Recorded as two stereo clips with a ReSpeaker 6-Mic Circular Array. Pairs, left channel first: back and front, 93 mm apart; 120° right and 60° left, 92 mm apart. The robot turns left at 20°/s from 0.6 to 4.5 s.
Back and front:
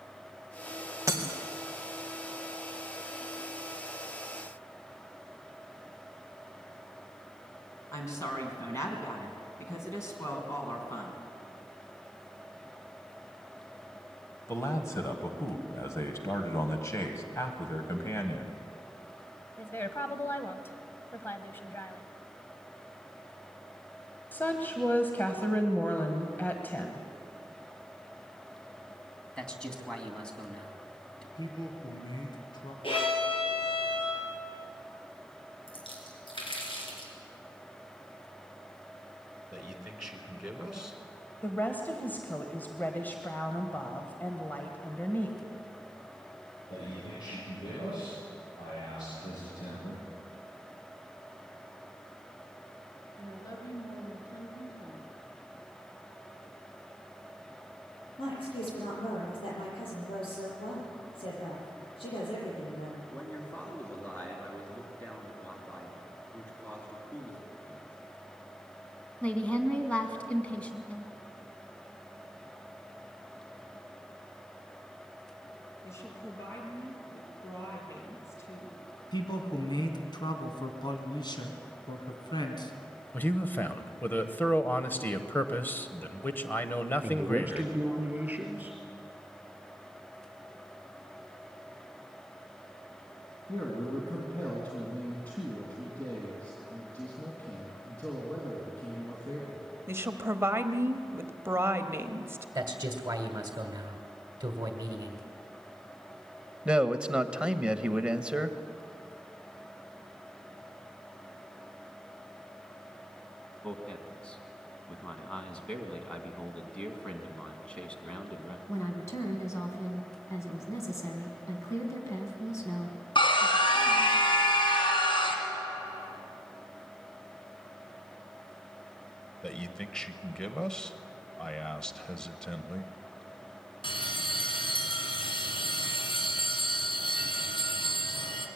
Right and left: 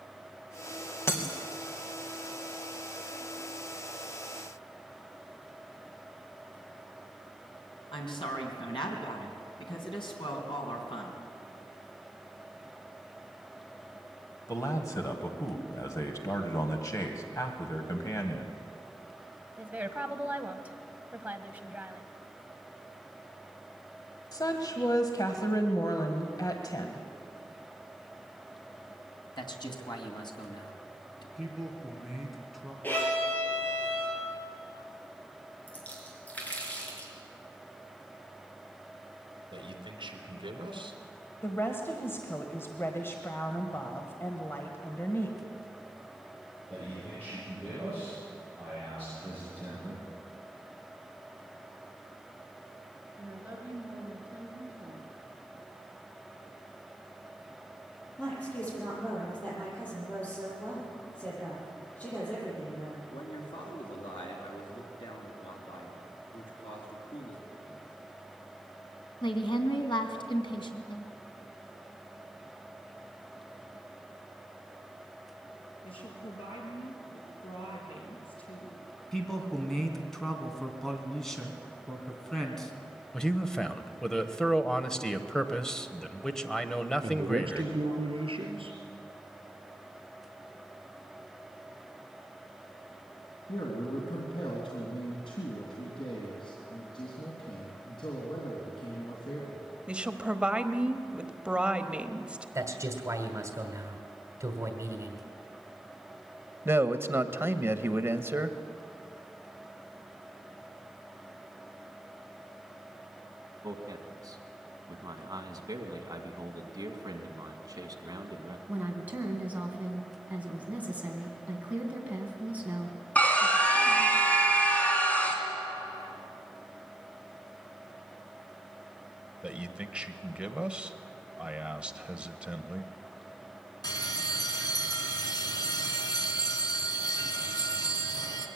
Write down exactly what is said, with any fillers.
I'm sorry to find out about it, because it has spoiled all our fun. The lads set up a hoop as they started on the chase after their companion. It's very probable I won't, replied Lucian dryly. Such was Catherine Morland at ten. That's just why you must know. People who made trouble. That you think she can give us? The rest of his coat is reddish brown above and light underneath. That you think she can give us? I asked his attendant. My excuse for not knowing is that my cousin blows so well, said Belle. She does everything you know. When your father arrived, I was looked down upon by bourgeois cool. Lady Henry laughed impatiently. You should provide me drivings to people who made trouble for Paul-Lucia or her friends. What you have found, with a thorough honesty of purpose, than which I know nothing greater. Here we were compelled to remain two or three days, and it is nothing until the weather became more favorable. They shall provide me with bride names. That's just why you must go now, to avoid meeting him. No, it's not time yet, he would answer. Oh heavens, with my eyes barely I behold a dear friend of mine chased round and round. When I returned as often as it was necessary, I cleared their path from the snow. That you think she can give us? I asked hesitantly.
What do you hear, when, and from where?
1.1 s breaking glass: 55° right, 3 m; by 1.3 s 60° right, 3 m
7.9 s a woman speaking: 125° right, 3 m
14.5 s a man speaking: 145° right, 1.7 m
19.6 s a woman speaking: 125° left, 1.3 m
24.3 s a woman speaking: 120° right, 1.5 m
29.4 s a man speaking: 100° right, 2.5 m
31.4 s a man speaking: 150° left, 3.5 m
32.8 s a violin: 170° left, 5.5 m
35.7 s a splash: 165° left, 4.5 m
39.5 s a man speaking: 80° left, 3 m
41.4 s a woman speaking: 140° right, 1.6 m
46.7 s a man speaking: 160° left, 9 m
53.2 s a woman speaking: 130° left, 5 m
58.2 s a woman speaking: 165° left, 9 m
63.1 s a man speaking: 110° right, 4.5 m
69.2 s a woman speaking: 105° right, 2 m
75.8 s a woman speaking: 120° right, 5 m
79.1 s a man speaking: 155° left, 3 m
83.1 s a man speaking: 165° left, 1.0 m
87.0 s a man speaking: 75° left, 4.5 m
93.5 s a man speaking: 110° right, 3 m
99.9 s a woman speaking: 5° right, 1.0 m
102.5 s a man speaking: 30° left, 1.6 m
106.7 s a man speaking: 65° left, 0.9 m
113.6 s a man speaking: 105° left, 2 m
118.7 s a woman speaking: 130° left, 3 m
123.2 s a scream: 165° left, 2.5 m
129.4 s a man speaking: 115° left, 1.0 m
133.8 s a bell: 165° right, 2.0 m